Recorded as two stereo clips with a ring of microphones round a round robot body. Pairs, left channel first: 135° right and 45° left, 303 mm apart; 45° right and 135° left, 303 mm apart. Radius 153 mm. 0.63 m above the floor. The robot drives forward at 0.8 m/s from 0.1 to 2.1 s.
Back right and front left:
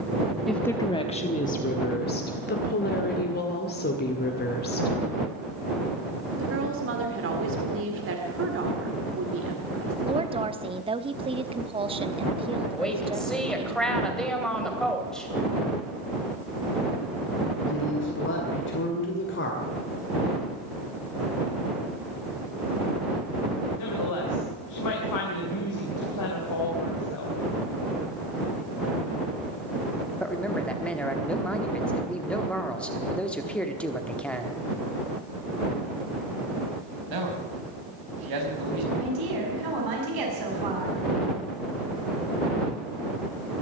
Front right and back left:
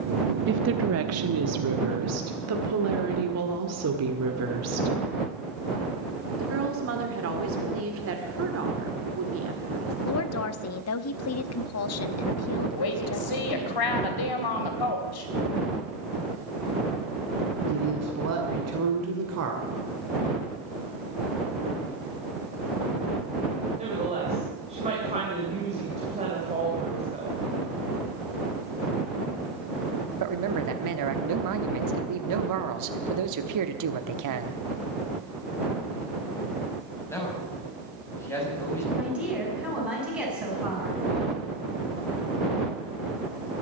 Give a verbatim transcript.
If the correction is reversed, the polarity will also be reversed. The girl's mother had always believed that her daughter would be empress. Lord Darcy, though he pleaded compulsion and appealed... We can see a crowd of them on the porch. Please let me turn to the car. Nevertheless, she might find it amusing to plan it all herself. But remember that men are under no monuments and leave no morals for those who appear to do what they can. No. She hasn't believed. My dear, how am I to get so far?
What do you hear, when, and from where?
0.5 s a woman speaking: 135° left, 0.8 m; by 5.0 s 170° left, 1.8 m
6.4 s a woman speaking: 90° left, 1.9 m
10.0 s a woman speaking: 25° right, 0.9 m
12.7 s a woman speaking: 45° right, 2.5 m
17.6 s a man speaking: 175° left, 2 m
23.8 s a woman speaking: 155° right, 2.5 m
30.2 s a man speaking: 140° left, 1.0 m
37.1 s a man speaking: 35° left, 5.5 m
38.9 s a woman speaking: 50° left, 6.5 m